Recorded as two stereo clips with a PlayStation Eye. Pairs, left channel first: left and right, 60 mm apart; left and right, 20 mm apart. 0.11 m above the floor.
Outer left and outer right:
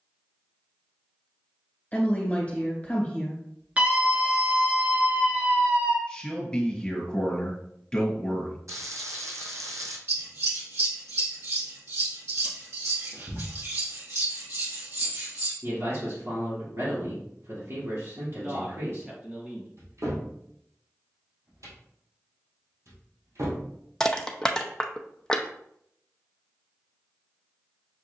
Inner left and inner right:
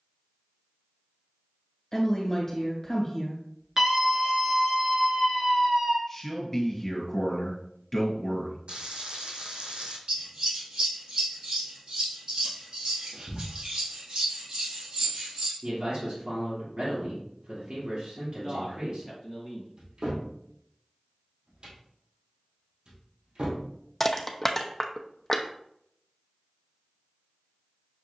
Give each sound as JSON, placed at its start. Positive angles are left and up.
{"t": 1.9, "sound": "a woman speaking", "side_deg": 25, "distance_m": 1.8}
{"t": 3.8, "sound": "a scream", "side_deg": -25, "distance_m": 1.3}
{"t": 6.1, "sound": "a man speaking", "side_deg": 15, "distance_m": 2.0}
{"t": 8.7, "sound": "frying", "side_deg": -75, "distance_m": 1.1}
{"t": 10.1, "sound": "scissors", "side_deg": -55, "distance_m": 2.0}
{"t": 15.6, "sound": "a man speaking", "side_deg": -55, "distance_m": 2.5}
{"t": 18.3, "sound": "a man speaking", "side_deg": -25, "distance_m": 2.0}
{"t": 19.8, "sound": "a cupboard door", "side_deg": -65, "distance_m": 2.0}
{"t": 24.0, "sound": "crushing", "side_deg": 15, "distance_m": 0.6}